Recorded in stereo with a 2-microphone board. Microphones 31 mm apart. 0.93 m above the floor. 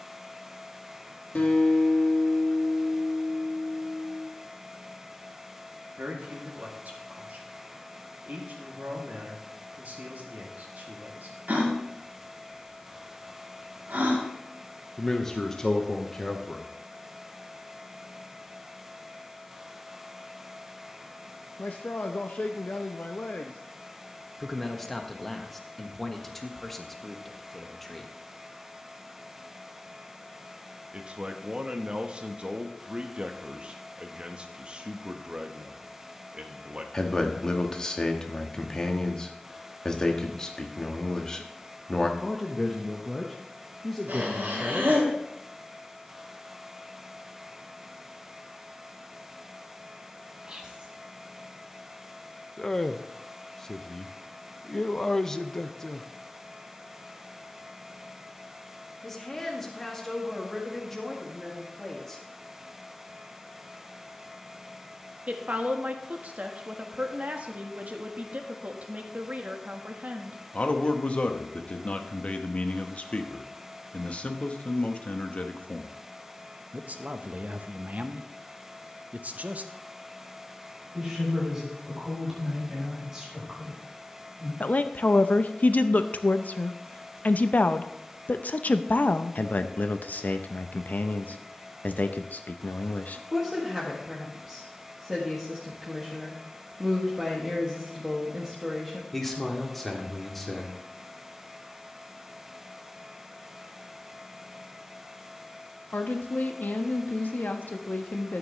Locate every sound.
1.4 s a guitar: 50° left (ahead or behind), 2 m
6.0 s a man speaking: 65° right (ahead or behind), 2 m
11.5 s a gasp: 70° right (ahead or behind), 2.5 m
15.0 s a man speaking: 15° left (ahead or behind), 0.9 m
21.6 s a man speaking: 60° left (ahead or behind), 0.7 m
24.4 s a man speaking: 5° left (ahead or behind), 1.2 m
30.9 s a man speaking: 35° right (ahead or behind), 0.9 m
36.9 s a man speaking: 20° left (ahead or behind), 1.2 m
42.2 s a man speaking: centre (ahead or behind), 1.1 m
44.1 s breathing: 70° right (ahead or behind), 5 m
50.5 s whispering: 30° right (ahead or behind), 0.8 m
52.6 s a man speaking: 15° left (ahead or behind), 0.6 m
59.0 s a woman speaking: 10° left (ahead or behind), 1.9 m
65.3 s a woman speaking: 50° right (ahead or behind), 1.3 m
70.5 s a man speaking: 40° left (ahead or behind), 1.0 m
76.7 s a man speaking: 55° right (ahead or behind), 0.8 m
80.9 s a woman speaking: 10° right (ahead or behind), 5 m
84.6 s a woman speaking: 55° left (ahead or behind), 0.6 m
89.3 s a man speaking: 60° left (ahead or behind), 0.6 m
93.3 s a woman speaking: 10° right (ahead or behind), 1.7 m
99.1 s a man speaking: 10° left (ahead or behind), 2.0 m
105.9 s a woman speaking: 75° left (ahead or behind), 1.1 m